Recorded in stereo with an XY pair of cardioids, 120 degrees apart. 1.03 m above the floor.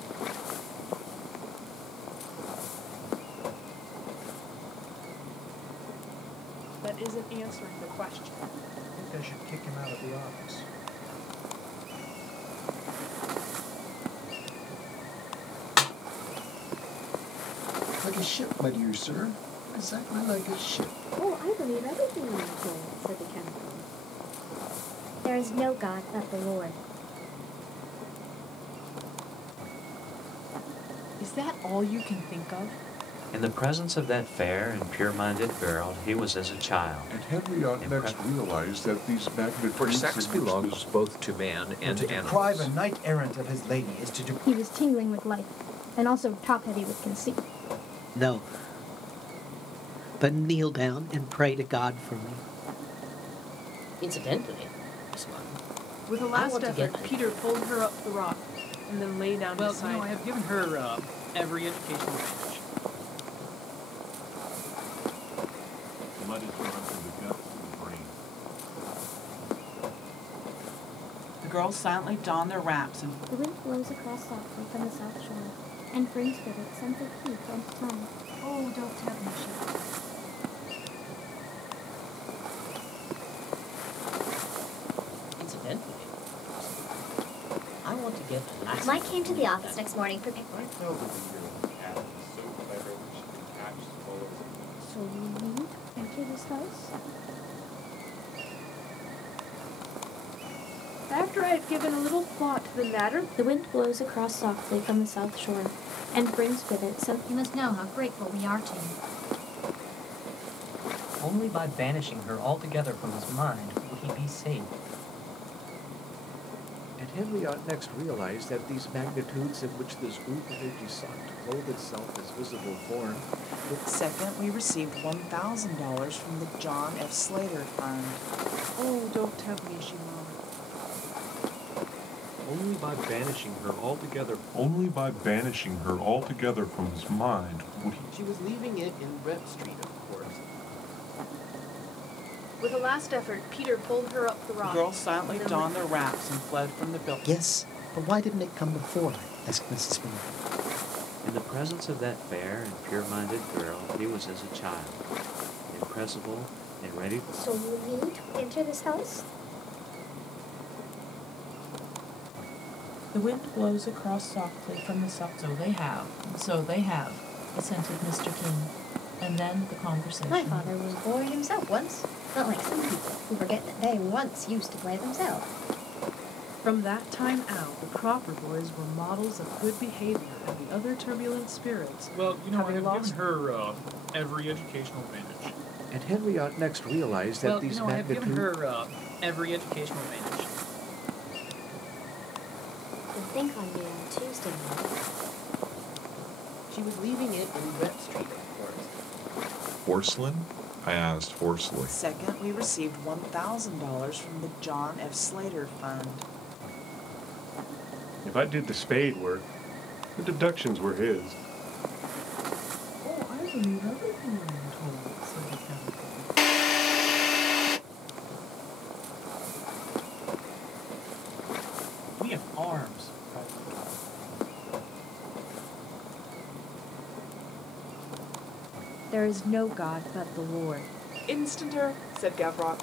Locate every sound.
6.8 s a woman speaking: 10° left, 0.8 m
9.0 s a man speaking: 20° left, 1.1 m
15.8 s a snare drum: 35° left, 1.0 m
18.0 s a man speaking: 55° left, 1.0 m
21.2 s a woman speaking: 10° right, 0.6 m
25.2 s a woman speaking: 25° right, 0.7 m
31.2 s a woman speaking: 15° left, 0.6 m
33.3 s a man speaking: 15° left, 1.0 m
37.1 s a man speaking: 5° left, 0.8 m
39.8 s a man speaking: 5° right, 0.7 m
41.8 s a man speaking: 25° left, 1.1 m
44.5 s a woman speaking: 35° left, 0.5 m
48.1 s a man speaking: straight ahead, 0.5 m
54.0 s a man speaking: 20° left, 1.0 m
56.1 s a woman speaking: 30° left, 0.7 m
59.6 s a man speaking: 15° left, 0.6 m
66.2 s a man speaking: 20° left, 1.2 m
71.4 s a woman speaking: 40° left, 1.0 m
73.3 s a woman speaking: 25° left, 0.5 m
78.4 s a woman speaking: 25° left, 1.2 m
85.4 s a man speaking: 55° left, 0.9 m
88.8 s a woman speaking: 40° left, 1.0 m
90.5 s a man speaking: 70° left, 1.0 m
94.8 s a woman speaking: 35° left, 0.7 m
101.1 s a woman speaking: 40° left, 0.8 m
103.4 s a woman speaking: 55° left, 0.8 m
107.3 s a woman speaking: 20° left, 1.2 m
111.2 s a man speaking: 25° left, 1.1 m
117.0 s a man speaking: straight ahead, 0.7 m
123.9 s a woman speaking: 40° left, 0.6 m
128.8 s a woman speaking: 45° right, 0.5 m
132.4 s a man speaking: 40° right, 0.6 m
134.5 s a man speaking: 25° left, 1.1 m
138.1 s a man speaking: 65° left, 0.8 m
142.6 s a woman speaking: 15° left, 0.9 m
144.6 s a woman speaking: 15° left, 0.9 m
147.3 s a man speaking: 40° left, 0.6 m
151.2 s a man speaking: 40° right, 0.5 m
157.3 s a woman speaking: 30° left, 1.0 m
163.1 s a woman speaking: 30° left, 1.1 m
165.4 s a woman speaking: 20° left, 1.2 m
170.3 s a woman speaking: 30° left, 1.1 m
176.7 s a woman speaking: 70° left, 0.6 m
182.2 s a man speaking: 45° right, 0.6 m
185.9 s a man speaking: 35° right, 0.5 m
187.4 s a man speaking: 30° right, 0.6 m
193.2 s a woman speaking: 30° left, 0.9 m
196.7 s a man speaking: 65° left, 1.0 m
199.9 s a man speaking: 50° right, 0.6 m
201.9 s a woman speaking: 30° left, 0.8 m
208.2 s a man speaking: 30° right, 0.8 m
213.0 s a woman speaking: 20° left, 1.2 m
216.4 s a drill: 50° left, 0.8 m
222.2 s a man speaking: 10° left, 1.0 m
229.1 s a woman speaking: 15° left, 0.5 m
231.3 s a woman speaking: 35° left, 0.9 m